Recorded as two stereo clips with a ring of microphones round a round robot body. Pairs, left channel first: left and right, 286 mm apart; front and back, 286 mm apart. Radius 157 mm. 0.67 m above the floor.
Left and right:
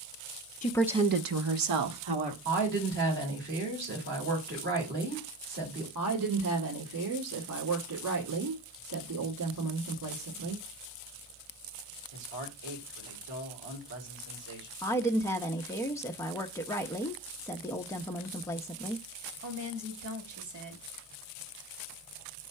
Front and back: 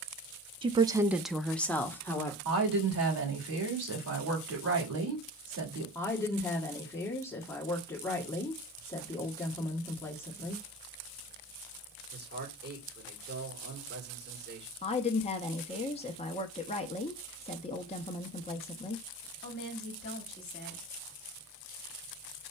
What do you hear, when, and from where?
0.6 s a woman speaking: 125° left, 0.6 m; by 2.4 s 80° right, 1.8 m
2.5 s a woman speaking: 145° right, 3.5 m
6.0 s a woman speaking: 80° right, 1.5 m
12.1 s a man speaking: 125° right, 2.5 m
14.8 s a woman speaking: 25° left, 0.6 m
19.4 s a woman speaking: 60° right, 2 m